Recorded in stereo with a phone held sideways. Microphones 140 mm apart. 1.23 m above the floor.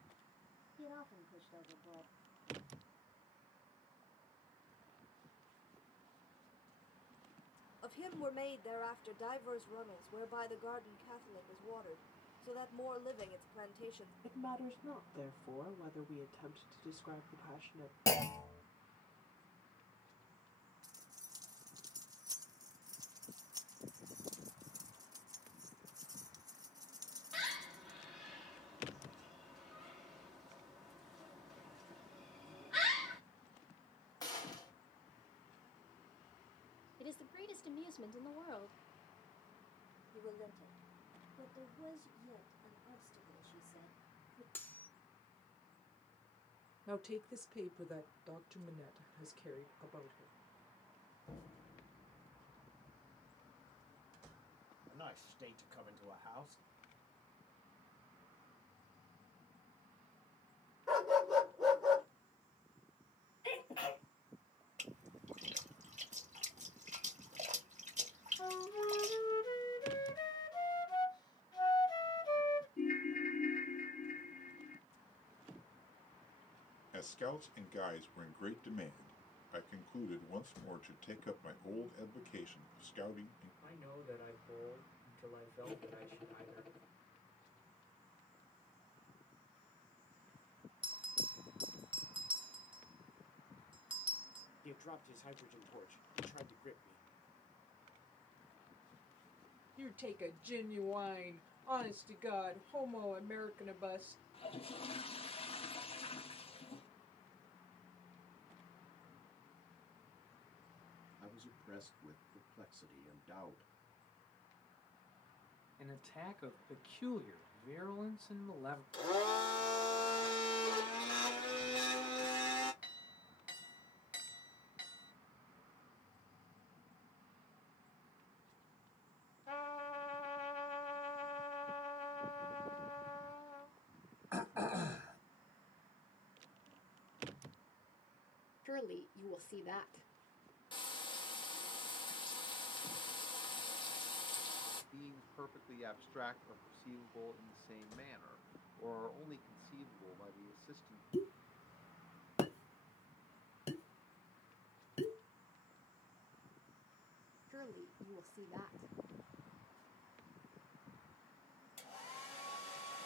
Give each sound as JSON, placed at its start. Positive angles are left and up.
{"t": 0.8, "sound": "a woman speaking", "side_deg": -5, "distance_m": 2.0}
{"t": 7.8, "sound": "a woman speaking", "side_deg": 35, "distance_m": 0.5}
{"t": 14.2, "sound": "a woman speaking", "side_deg": 35, "distance_m": 2.0}
{"t": 18.1, "sound": "a clunk", "side_deg": 25, "distance_m": 0.5}
{"t": 20.8, "sound": "keys jangling", "side_deg": -25, "distance_m": 0.6}
{"t": 27.3, "sound": "a bird", "side_deg": 0, "distance_m": 1.1}
{"t": 34.2, "sound": "a gunshot", "side_deg": 25, "distance_m": 1.7}
{"t": 37.0, "sound": "a woman speaking", "side_deg": 35, "distance_m": 0.6}
{"t": 40.1, "sound": "a woman speaking", "side_deg": 25, "distance_m": 1.8}
{"t": 44.5, "sound": "cutlery clinking", "side_deg": 15, "distance_m": 0.5}
{"t": 46.9, "sound": "a woman speaking", "side_deg": -5, "distance_m": 1.6}
{"t": 51.3, "sound": "an explosion", "side_deg": 30, "distance_m": 0.6}
{"t": 54.9, "sound": "a man speaking", "side_deg": -25, "distance_m": 1.2}
{"t": 60.9, "sound": "a dog barking", "side_deg": 0, "distance_m": 1.6}
{"t": 63.4, "sound": "a sneeze", "side_deg": 30, "distance_m": 2.0}
{"t": 64.8, "sound": "a splash", "side_deg": -55, "distance_m": 0.8}
{"t": 68.4, "sound": "a flute", "side_deg": 30, "distance_m": 0.6}
{"t": 72.8, "sound": "a ringtone", "side_deg": 70, "distance_m": 0.5}
{"t": 76.9, "sound": "a man speaking", "side_deg": 60, "distance_m": 1.3}
{"t": 83.6, "sound": "a man speaking", "side_deg": 15, "distance_m": 2.5}
{"t": 85.6, "sound": "cutlery clinking", "side_deg": -5, "distance_m": 1.9}
{"t": 90.8, "sound": "a bell", "side_deg": -40, "distance_m": 0.6}
{"t": 94.6, "sound": "a man speaking", "side_deg": 60, "distance_m": 0.8}
{"t": 99.8, "sound": "a woman speaking", "side_deg": -10, "distance_m": 1.2}
{"t": 104.3, "sound": "a toilet flushing", "side_deg": 45, "distance_m": 0.5}
{"t": 111.2, "sound": "a man speaking", "side_deg": 0, "distance_m": 2.5}
{"t": 115.8, "sound": "a man speaking", "side_deg": 5, "distance_m": 1.3}
{"t": 118.9, "sound": "a blender", "side_deg": 35, "distance_m": 1.8}
{"t": 122.8, "sound": "a clink", "side_deg": -10, "distance_m": 1.4}
{"t": 129.5, "sound": "a trumpet", "side_deg": 50, "distance_m": 1.3}
{"t": 134.3, "sound": "throat clearing", "side_deg": -15, "distance_m": 1.1}
{"t": 138.7, "sound": "a woman speaking", "side_deg": 70, "distance_m": 0.8}
{"t": 140.7, "sound": "frying", "side_deg": 35, "distance_m": 0.8}
{"t": 144.9, "sound": "a man speaking", "side_deg": 10, "distance_m": 0.6}
{"t": 151.1, "sound": "a pop", "side_deg": 45, "distance_m": 0.9}
{"t": 157.5, "sound": "a woman speaking", "side_deg": -20, "distance_m": 0.5}
{"t": 161.8, "sound": "a hair dryer", "side_deg": 45, "distance_m": 1.8}